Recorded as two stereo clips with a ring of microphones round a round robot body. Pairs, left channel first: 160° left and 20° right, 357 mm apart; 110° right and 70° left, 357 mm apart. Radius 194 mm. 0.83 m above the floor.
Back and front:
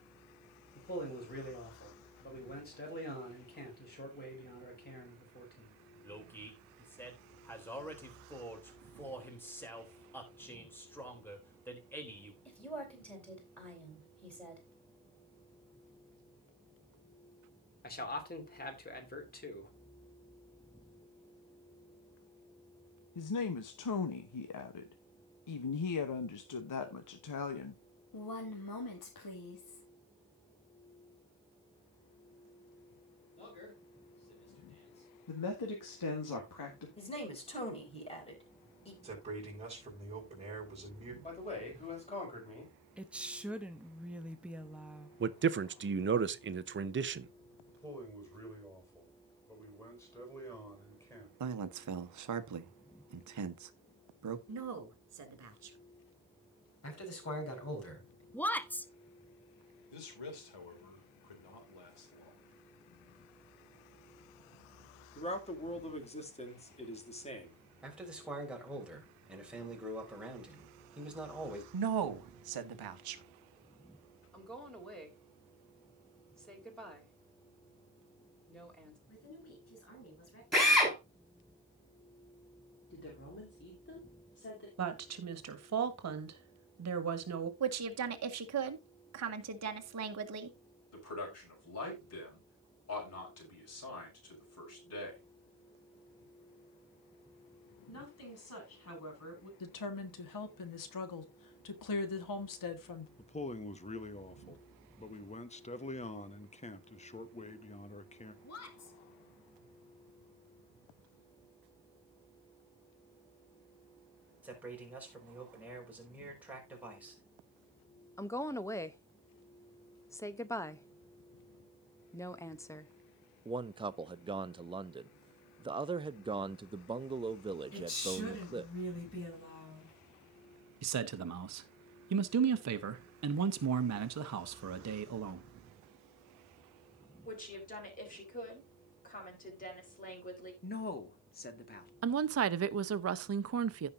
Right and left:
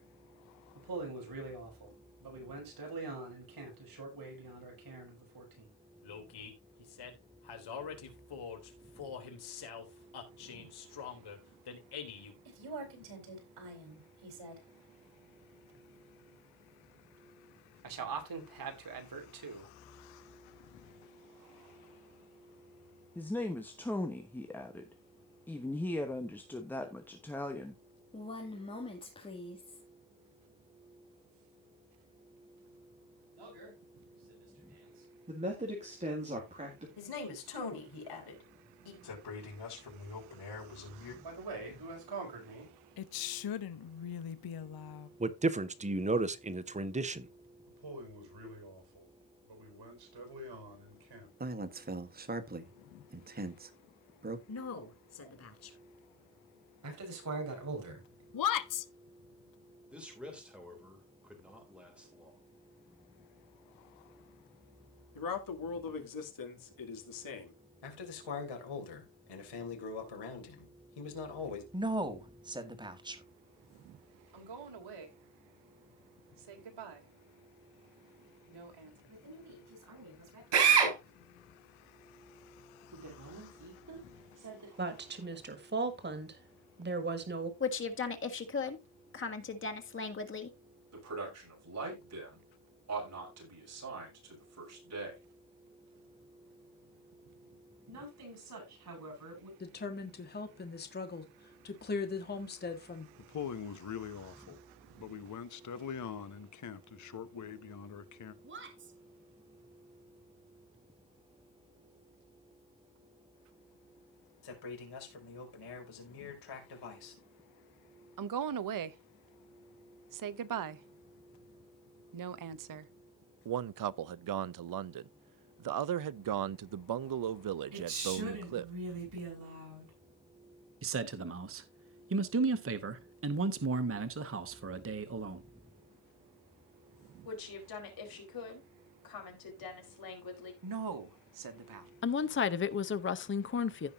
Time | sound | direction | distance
0.8 | a man speaking | 95° left | 6 m
6.0 | a man speaking | 120° right | 3 m
12.4 | a woman speaking | 70° left | 4 m
17.8 | a man speaking | 95° left | 2.5 m
23.1 | a woman speaking | 165° left | 1.0 m
28.1 | a woman speaking | 175° left | 2 m
33.4 | a man speaking | 85° left | 6 m
35.3 | a man speaking | 135° left | 2 m
37.0 | a woman speaking | 130° right | 4.5 m
39.0 | a man speaking | 95° right | 5 m
41.2 | a man speaking | 85° left | 6 m
43.0 | a woman speaking | 110° right | 0.8 m
45.2 | a man speaking | 10° left | 0.9 m
47.7 | a man speaking | 75° left | 5 m
51.4 | a man speaking | 5° left | 1.2 m
54.5 | a woman speaking | 65° right | 3 m
56.8 | a man speaking | 110° left | 4.5 m
58.3 | a woman speaking | 120° right | 0.9 m
59.9 | a man speaking | 155° left | 3 m
65.2 | a man speaking | 130° right | 2.5 m
67.8 | a man speaking | 110° right | 3.5 m
71.7 | a woman speaking | 10° right | 1.5 m
74.3 | a woman speaking | 70° left | 3 m
79.1 | a woman speaking | 105° left | 8.5 m
80.5 | a drill | 70° left | 5 m
82.9 | a woman speaking | 100° left | 3 m
84.8 | a woman speaking | 10° left | 1.7 m
87.6 | a woman speaking | 60° right | 1.6 m
90.9 | a man speaking | 110° left | 5.5 m
97.9 | a woman speaking | 110° left | 8 m
99.6 | a woman speaking | 175° right | 1.6 m
103.2 | a man speaking | 135° right | 1.1 m
108.4 | a woman speaking | 120° left | 1.7 m
114.4 | a man speaking | 110° right | 5 m
118.2 | a woman speaking | 75° left | 0.8 m
123.5 | a man speaking | 50° left | 0.5 m
127.7 | a woman speaking | 105° left | 7.5 m
130.8 | a man speaking | 15° left | 0.9 m
137.2 | a woman speaking | 135° right | 4.5 m
140.6 | a woman speaking | 95° left | 1.7 m
142.0 | a woman speaking | 60° right | 0.7 m